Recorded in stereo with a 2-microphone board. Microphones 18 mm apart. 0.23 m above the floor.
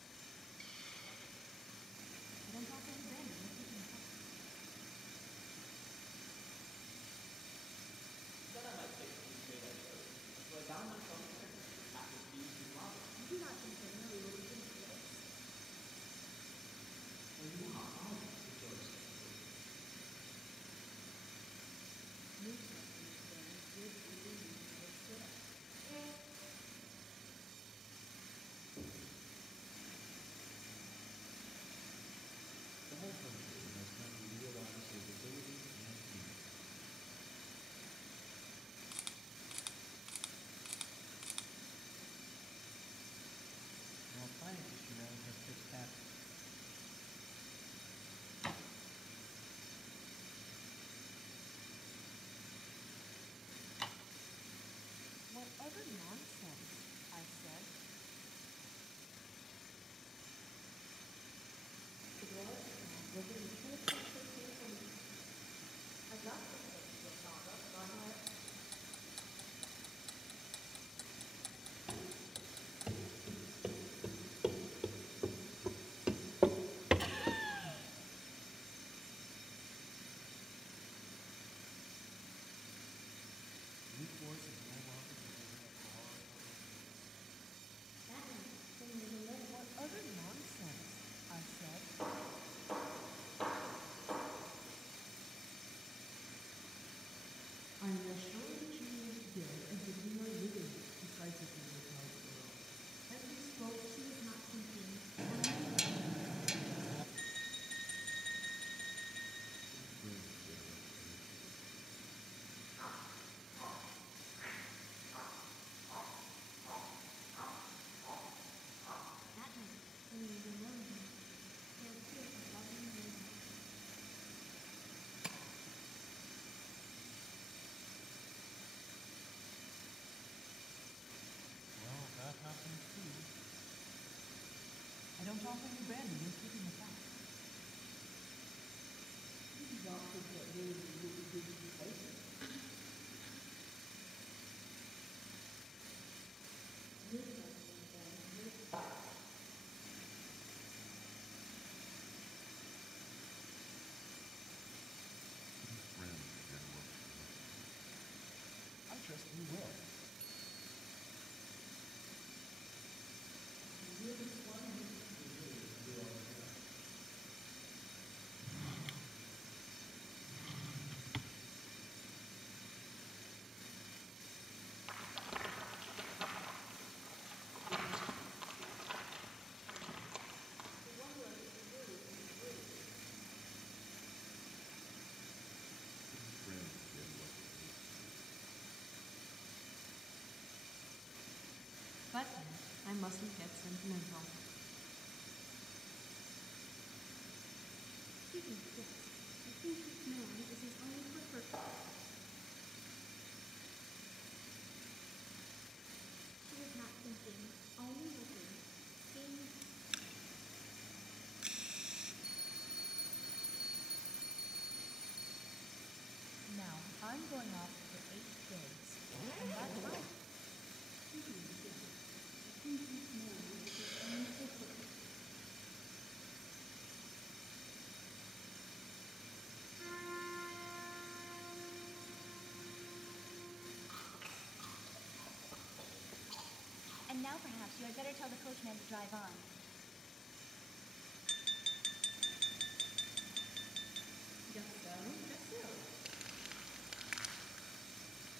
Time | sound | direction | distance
0.6 | a hiss | 55° left (ahead or behind) | 1.7 m
2.5 | a woman speaking | 45° left (ahead or behind) | 1.7 m
8.4 | a man speaking | 60° left (ahead or behind) | 7 m
13.2 | a woman speaking | 30° right (ahead or behind) | 3 m
17.4 | a woman speaking | 35° left (ahead or behind) | 7.5 m
22.3 | a woman speaking | 20° left (ahead or behind) | 3.5 m
25.8 | a violin | 10° right (ahead or behind) | 3 m
28.8 | knocking | 25° left (ahead or behind) | 5.5 m
32.9 | a man speaking | 45° left (ahead or behind) | 5 m
38.9 | a camera shutter | 20° right (ahead or behind) | 0.9 m
44.1 | a man speaking | 20° left (ahead or behind) | 1.2 m
48.4 | a door slam | 35° left (ahead or behind) | 1.0 m
55.3 | a woman speaking | 25° left (ahead or behind) | 1.1 m
62.2 | a woman speaking | 45° left (ahead or behind) | 6 m
63.9 | breaking glass | 35° right (ahead or behind) | 1.9 m
66.1 | a man speaking | 80° left | 9.5 m
68.3 | ticking | 35° left (ahead or behind) | 2.5 m
71.9 | running footsteps | 55° right (ahead or behind) | 5 m
77.0 | laughter | 5° left (ahead or behind) | 1.5 m
83.9 | a man speaking | 15° left (ahead or behind) | 1.4 m
88.1 | a woman speaking | 30° left (ahead or behind) | 5 m
89.5 | a woman speaking | 15° right (ahead or behind) | 1.0 m
92.0 | hammering | 30° left (ahead or behind) | 5 m
97.8 | a woman speaking | 30° left (ahead or behind) | 2.5 m
103.8 | a woman speaking | 5° left (ahead or behind) | 3 m
105.2 | knocking | 30° right (ahead or behind) | 1.0 m
107.2 | tapping | 65° left (ahead or behind) | 9 m
109.7 | a man speaking | 45° left (ahead or behind) | 2.5 m
112.8 | a whoosh | 80° left | 7 m
119.3 | a woman speaking | 25° left (ahead or behind) | 2.5 m
125.2 | tapping | 50° right (ahead or behind) | 2.5 m
131.8 | a man speaking | 10° left (ahead or behind) | 1.4 m
135.2 | a woman speaking | 15° left (ahead or behind) | 1.5 m
139.5 | a woman speaking | 55° left (ahead or behind) | 7 m
142.4 | dishes clattering | 60° left (ahead or behind) | 10 m
147.0 | a woman speaking | 80° left | 7 m
148.7 | a clap | 20° right (ahead or behind) | 4.5 m
155.6 | a man speaking | 5° right (ahead or behind) | 1.0 m
158.9 | a man speaking | 15° left (ahead or behind) | 0.9 m
160.2 | a bicycle bell | 55° left (ahead or behind) | 5 m
163.6 | a man speaking | 60° left (ahead or behind) | 7 m
168.4 | a drawer | centre (ahead or behind) | 0.7 m
174.9 | a rattle | 35° right (ahead or behind) | 3.5 m
180.8 | a woman speaking | 15° right (ahead or behind) | 6.5 m
186.1 | a man speaking | 15° right (ahead or behind) | 3 m
192.1 | a woman speaking | 40° right (ahead or behind) | 1.9 m
198.3 | a woman speaking | 5° left (ahead or behind) | 2.5 m
201.5 | a clap | 45° left (ahead or behind) | 8 m
206.4 | a woman speaking | 70° left (ahead or behind) | 2.5 m
209.6 | a camera shutter | 55° right (ahead or behind) | 0.7 m
212.2 | a bell | 60° right (ahead or behind) | 2.5 m
216.5 | a woman speaking | 20° right (ahead or behind) | 1.1 m
219.0 | a zipper | 55° left (ahead or behind) | 1.6 m
221.1 | a woman speaking | 5° right (ahead or behind) | 4 m
223.7 | a hiss | 10° right (ahead or behind) | 1.9 m
229.8 | a trumpet | 50° right (ahead or behind) | 7.5 m
233.9 | chewing | 55° left (ahead or behind) | 7.5 m
237.1 | a woman speaking | 10° left (ahead or behind) | 1.1 m
241.3 | tapping | 50° left (ahead or behind) | 1.1 m
244.5 | a woman speaking | 35° right (ahead or behind) | 4 m
246.1 | crumpling | 40° right (ahead or behind) | 4 m